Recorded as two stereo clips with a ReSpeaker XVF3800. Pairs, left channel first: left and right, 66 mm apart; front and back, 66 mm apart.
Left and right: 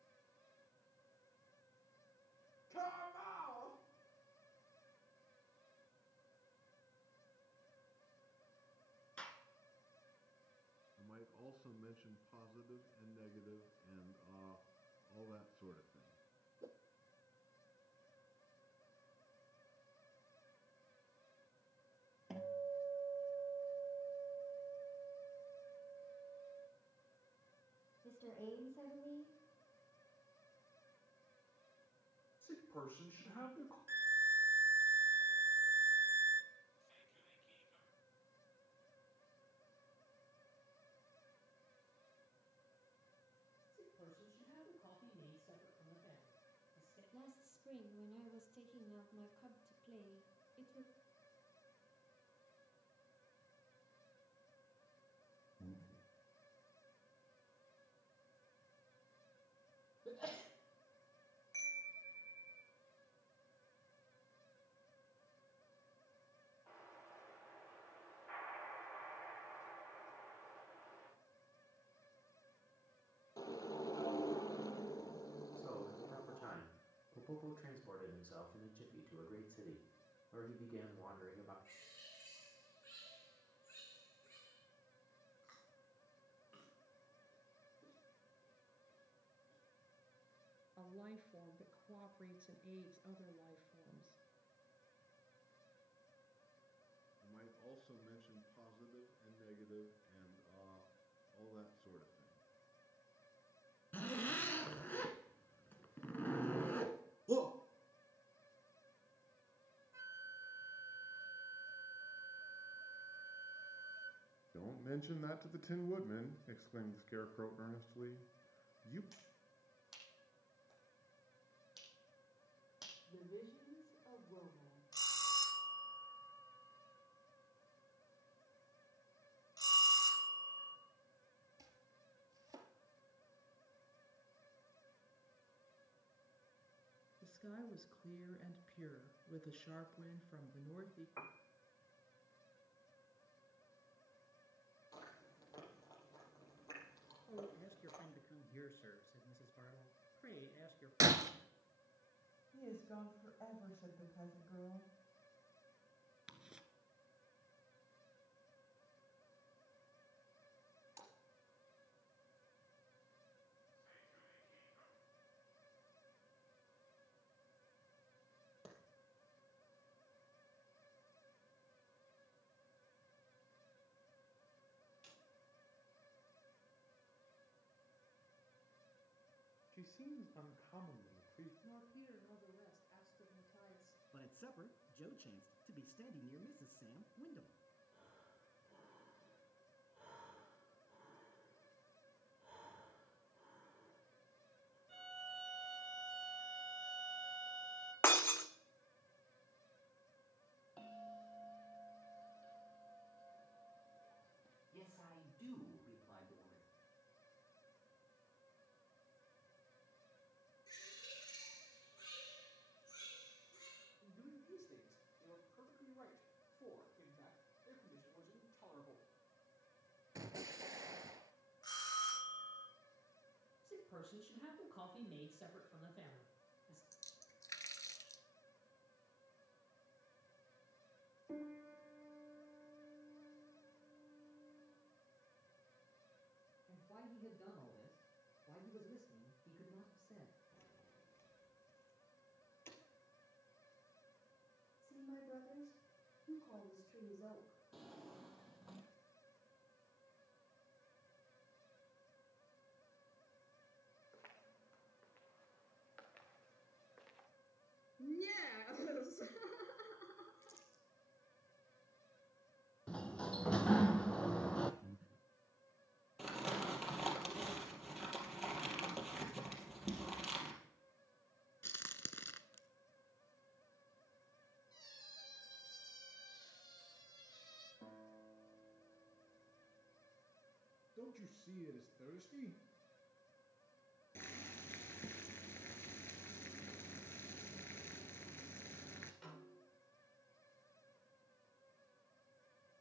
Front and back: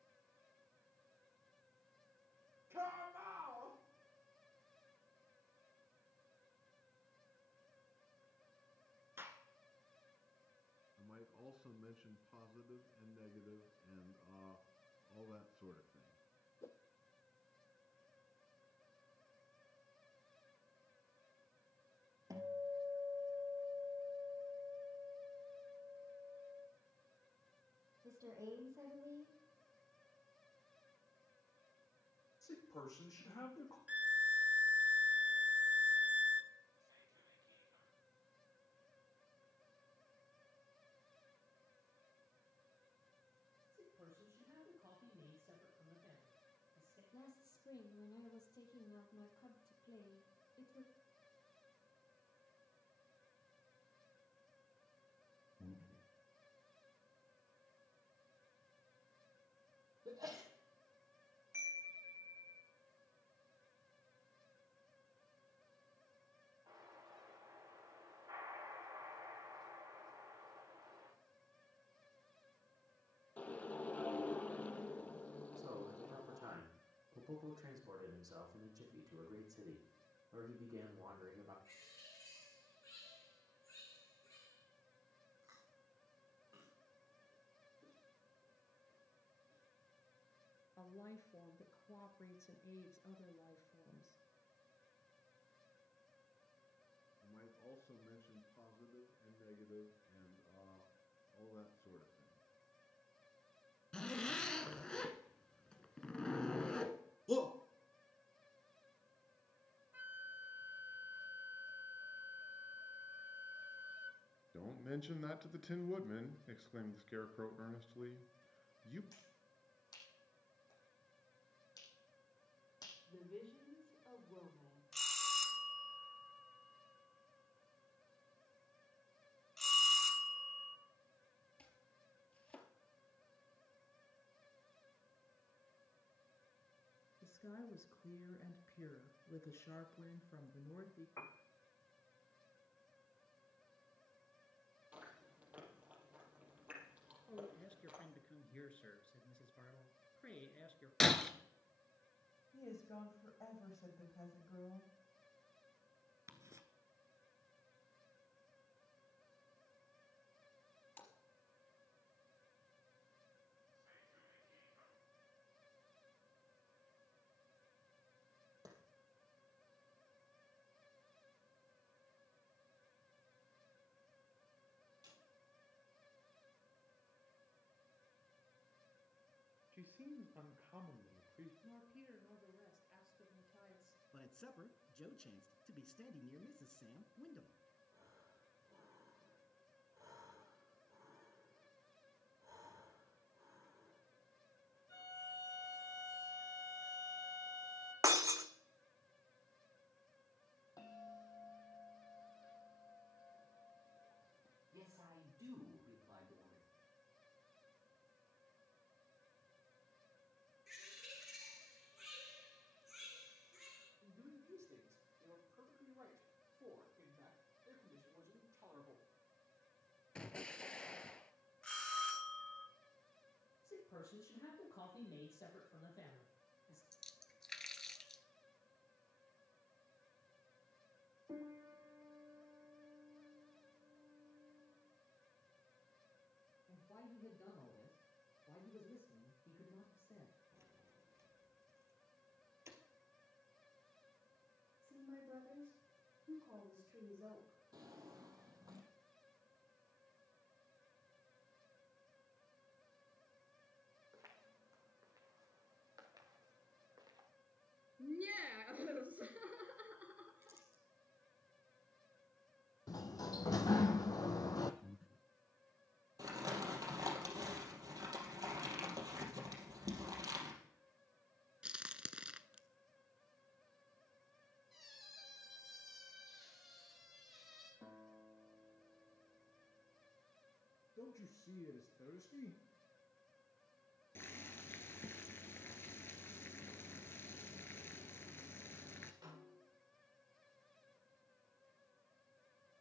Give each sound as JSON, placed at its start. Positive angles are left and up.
{"t": 2.7, "sound": "a shout", "azimuth_deg": 130, "distance_m": 6.0}
{"t": 9.2, "sound": "a gunshot", "azimuth_deg": 155, "distance_m": 2.0}
{"t": 11.0, "sound": "a man speaking", "azimuth_deg": -120, "distance_m": 1.2}
{"t": 16.6, "sound": "a whoosh", "azimuth_deg": -45, "distance_m": 1.1}
{"t": 22.3, "sound": "a guitar", "azimuth_deg": -170, "distance_m": 2.0}
{"t": 28.0, "sound": "a woman speaking", "azimuth_deg": 145, "distance_m": 5.5}
{"t": 32.4, "sound": "a man speaking", "azimuth_deg": 25, "distance_m": 5.5}
{"t": 33.9, "sound": "a violin", "azimuth_deg": -120, "distance_m": 0.8}
{"t": 36.8, "sound": "whispering", "azimuth_deg": 180, "distance_m": 3.5}
{"t": 43.7, "sound": "a man speaking", "azimuth_deg": 135, "distance_m": 4.0}
{"t": 47.1, "sound": "a woman speaking", "azimuth_deg": -5, "distance_m": 4.0}
{"t": 55.6, "sound": "breathing", "azimuth_deg": 120, "distance_m": 1.9}
{"t": 60.0, "sound": "a sneeze", "azimuth_deg": 165, "distance_m": 5.0}
{"t": 61.5, "sound": "a chime", "azimuth_deg": 130, "distance_m": 6.0}
{"t": 66.7, "sound": "an explosion", "azimuth_deg": 160, "distance_m": 10.0}
{"t": 73.4, "sound": "a whoosh", "azimuth_deg": 65, "distance_m": 0.6}
{"t": 75.6, "sound": "a man speaking", "azimuth_deg": 160, "distance_m": 6.5}
{"t": 81.7, "sound": "a bird", "azimuth_deg": 35, "distance_m": 5.0}
{"t": 85.4, "sound": "chewing", "azimuth_deg": 155, "distance_m": 7.5}
{"t": 90.8, "sound": "a woman speaking", "azimuth_deg": -20, "distance_m": 2.0}
{"t": 97.2, "sound": "a man speaking", "azimuth_deg": 10, "distance_m": 2.0}
{"t": 103.9, "sound": "a zipper", "azimuth_deg": 65, "distance_m": 1.6}
{"t": 107.3, "sound": "a shout", "azimuth_deg": -90, "distance_m": 1.5}
{"t": 109.9, "sound": "a flute", "azimuth_deg": -120, "distance_m": 0.8}
{"t": 114.5, "sound": "a man speaking", "azimuth_deg": 90, "distance_m": 1.5}
{"t": 119.1, "sound": "a finger snap", "azimuth_deg": -5, "distance_m": 6.0}
{"t": 123.1, "sound": "a woman speaking", "azimuth_deg": 75, "distance_m": 4.5}
{"t": 124.9, "sound": "a bell", "azimuth_deg": 85, "distance_m": 1.6}
{"t": 131.6, "sound": "chopping", "azimuth_deg": -65, "distance_m": 2.5}
{"t": 137.2, "sound": "a woman speaking", "azimuth_deg": 20, "distance_m": 2.0}
{"t": 141.2, "sound": "a piano", "azimuth_deg": 40, "distance_m": 1.8}
{"t": 144.9, "sound": "chewing", "azimuth_deg": 115, "distance_m": 4.5}
{"t": 147.3, "sound": "a man speaking", "azimuth_deg": 65, "distance_m": 2.0}
{"t": 151.0, "sound": "breaking glass", "azimuth_deg": -80, "distance_m": 1.4}
{"t": 152.5, "sound": "a woman speaking", "azimuth_deg": 35, "distance_m": 5.5}
{"t": 156.3, "sound": "ticking", "azimuth_deg": -165, "distance_m": 1.1}
{"t": 161.0, "sound": "a splash", "azimuth_deg": -50, "distance_m": 3.5}
{"t": 163.8, "sound": "whispering", "azimuth_deg": 160, "distance_m": 7.0}
{"t": 168.7, "sound": "a clap", "azimuth_deg": 180, "distance_m": 4.0}
{"t": 175.0, "sound": "a snare drum", "azimuth_deg": 170, "distance_m": 8.5}
{"t": 179.7, "sound": "a man speaking", "azimuth_deg": 125, "distance_m": 2.5}
{"t": 181.6, "sound": "a woman speaking", "azimuth_deg": 100, "distance_m": 3.0}
{"t": 184.1, "sound": "a man speaking", "azimuth_deg": 70, "distance_m": 1.2}
{"t": 187.9, "sound": "breathing", "azimuth_deg": -160, "distance_m": 4.0}
{"t": 194.9, "sound": "a violin", "azimuth_deg": 5, "distance_m": 3.5}
{"t": 198.0, "sound": "breaking glass", "azimuth_deg": 145, "distance_m": 0.9}
{"t": 200.8, "sound": "a bell", "azimuth_deg": 20, "distance_m": 3.0}
{"t": 204.7, "sound": "a man speaking", "azimuth_deg": 145, "distance_m": 9.5}
{"t": 210.7, "sound": "a bird", "azimuth_deg": 95, "distance_m": 4.0}
{"t": 214.0, "sound": "a man speaking", "azimuth_deg": 135, "distance_m": 5.5}
{"t": 220.2, "sound": "an explosion", "azimuth_deg": -75, "distance_m": 0.9}
{"t": 221.6, "sound": "a bell", "azimuth_deg": 75, "distance_m": 3.0}
{"t": 223.6, "sound": "a man speaking", "azimuth_deg": 10, "distance_m": 5.0}
{"t": 226.9, "sound": "a splash", "azimuth_deg": 80, "distance_m": 1.0}
{"t": 231.3, "sound": "a piano", "azimuth_deg": -165, "distance_m": 1.8}
{"t": 236.7, "sound": "a man speaking", "azimuth_deg": 35, "distance_m": 3.0}
{"t": 240.5, "sound": "keys jangling", "azimuth_deg": 140, "distance_m": 2.5}
{"t": 244.8, "sound": "a woman speaking", "azimuth_deg": 140, "distance_m": 6.5}
{"t": 247.7, "sound": "a drawer", "azimuth_deg": -175, "distance_m": 2.5}
{"t": 254.1, "sound": "footsteps", "azimuth_deg": 145, "distance_m": 4.5}
{"t": 258.0, "sound": "laughter", "azimuth_deg": 120, "distance_m": 1.7}
{"t": 260.4, "sound": "crumpling", "azimuth_deg": 140, "distance_m": 5.0}
{"t": 262.9, "sound": "a sliding door", "azimuth_deg": 15, "distance_m": 0.9}
{"t": 264.8, "sound": "breathing", "azimuth_deg": -110, "distance_m": 0.5}
{"t": 266.2, "sound": "crumpling", "azimuth_deg": 180, "distance_m": 3.5}
{"t": 271.6, "sound": "a crack", "azimuth_deg": 115, "distance_m": 0.5}
{"t": 274.7, "sound": "a squeak", "azimuth_deg": 90, "distance_m": 3.5}
{"t": 277.8, "sound": "a guitar", "azimuth_deg": 105, "distance_m": 4.5}
{"t": 281.0, "sound": "a man speaking", "azimuth_deg": 0, "distance_m": 1.9}
{"t": 284.1, "sound": "boiling", "azimuth_deg": 45, "distance_m": 1.6}
{"t": 289.2, "sound": "a snare drum", "azimuth_deg": 175, "distance_m": 9.5}